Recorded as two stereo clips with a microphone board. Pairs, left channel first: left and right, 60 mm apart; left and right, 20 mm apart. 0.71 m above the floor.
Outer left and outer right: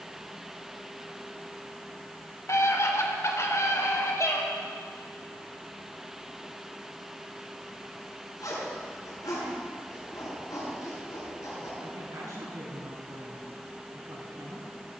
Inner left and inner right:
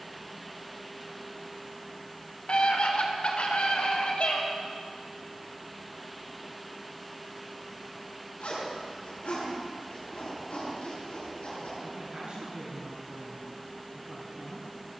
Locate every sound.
2.5 s a scream: 60° left (ahead or behind), 2.5 m; by 4.4 s 55° left (ahead or behind), 3 m
8.4 s a zipper: 75° left (ahead or behind), 8 m
11.8 s a woman speaking: 60° right (ahead or behind), 6.5 m